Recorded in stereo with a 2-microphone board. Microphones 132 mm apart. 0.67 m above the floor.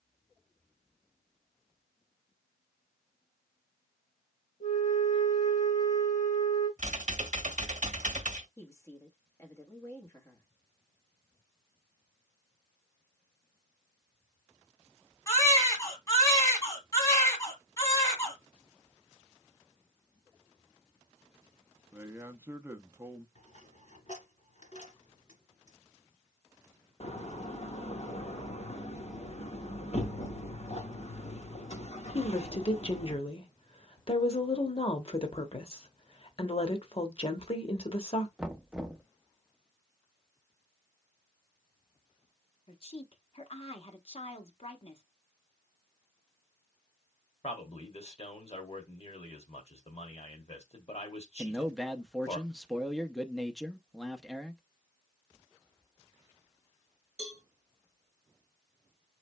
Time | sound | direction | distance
4.6 | a flute | 70° left (ahead or behind) | 1.6 m
6.8 | typing on a keyboard | 70° right (ahead or behind) | 0.7 m
8.6 | a woman speaking | 20° left (ahead or behind) | 1.2 m
15.3 | a baby crying | 25° left (ahead or behind) | 1.6 m
21.9 | a man speaking | 20° right (ahead or behind) | 0.5 m
23.4 | a dropped coin | 65° left (ahead or behind) | 1.9 m
27.0 | a door slam | 55° left (ahead or behind) | 1.1 m
32.1 | a woman speaking | 45° left (ahead or behind) | 1.0 m
38.4 | knocking | 5° right (ahead or behind) | 0.6 m
42.7 | a woman speaking | 50° left (ahead or behind) | 0.8 m
47.4 | a man speaking | 50° left (ahead or behind) | 1.4 m
51.4 | a man speaking | centre (ahead or behind) | 0.6 m
57.2 | a cowbell | 55° left (ahead or behind) | 2.5 m